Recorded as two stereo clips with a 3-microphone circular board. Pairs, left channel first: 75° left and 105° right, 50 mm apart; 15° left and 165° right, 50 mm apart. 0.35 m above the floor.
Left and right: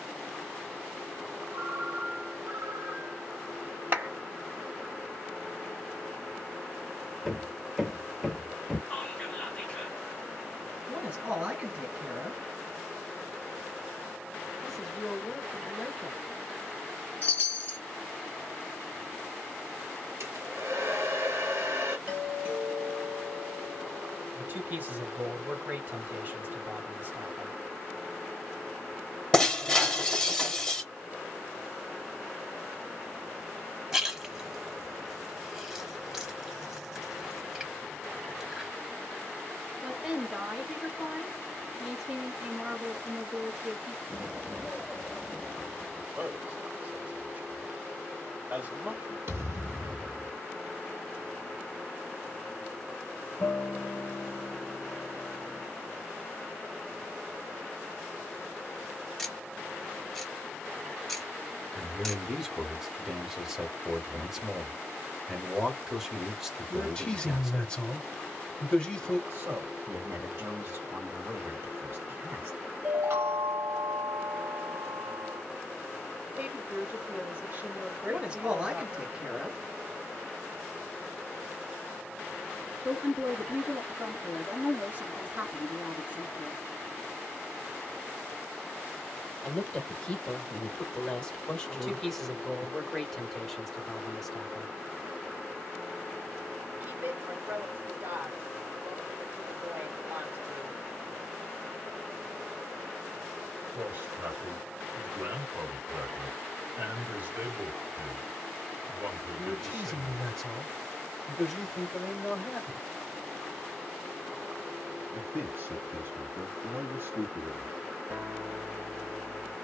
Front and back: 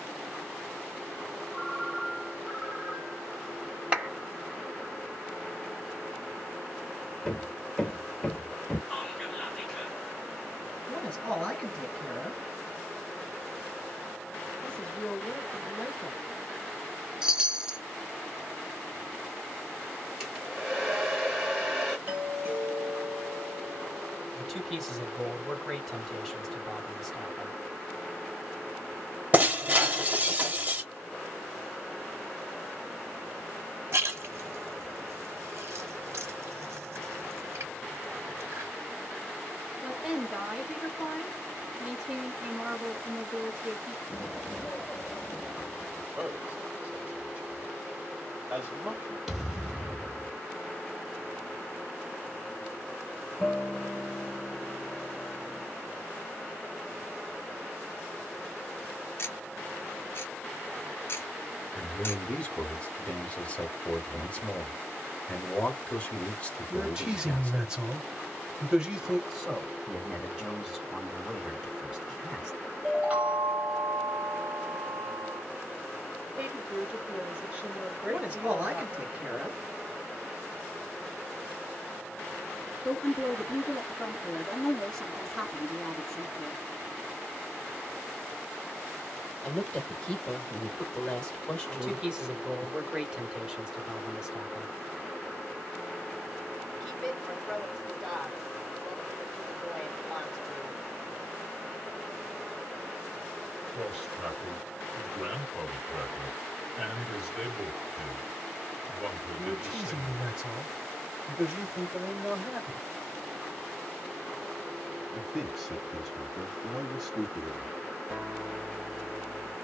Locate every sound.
1.5 s a ringtone: 80° right, 1.5 m
3.9 s a clap: 110° right, 1.6 m
7.2 s hammering: 20° right, 0.7 m
8.9 s whispering: 75° left, 1.2 m
10.9 s a man speaking: 55° right, 1.5 m
14.6 s a woman speaking: 5° right, 0.9 m
17.2 s a chime: 120° left, 0.7 m
20.2 s a hair dryer: 90° right, 1.6 m
22.1 s a doorbell: 140° right, 1.6 m
24.4 s a man speaking: 75° right, 1.8 m
29.3 s breaking glass: 145° left, 1.0 m
33.9 s a splash: 175° left, 0.9 m
39.8 s a woman speaking: 125° right, 1.0 m
44.1 s an explosion: 30° right, 0.6 m
46.1 s a man speaking: 125° right, 1.8 m
49.3 s a thud: 85° right, 1.3 m
53.4 s a guitar: 90° left, 0.9 m
59.2 s ticking: 10° right, 0.8 m
61.8 s a man speaking: 35° right, 1.1 m
66.7 s a man speaking: 130° left, 1.1 m
69.3 s a man speaking: 90° right, 1.7 m
72.8 s a chime: 110° right, 0.9 m
76.4 s a woman speaking: 120° right, 1.8 m
78.1 s a man speaking: 135° right, 1.2 m
82.8 s a woman speaking: 65° right, 1.8 m
89.4 s a woman speaking: 45° left, 0.8 m
91.7 s a man speaking: 150° left, 0.9 m
96.8 s a woman speaking: 85° right, 1.6 m
103.8 s a man speaking: 95° right, 1.8 m
109.4 s a man speaking: 155° left, 1.2 m
115.1 s a man speaking: 75° right, 2 m
118.1 s a guitar: 95° right, 2.0 m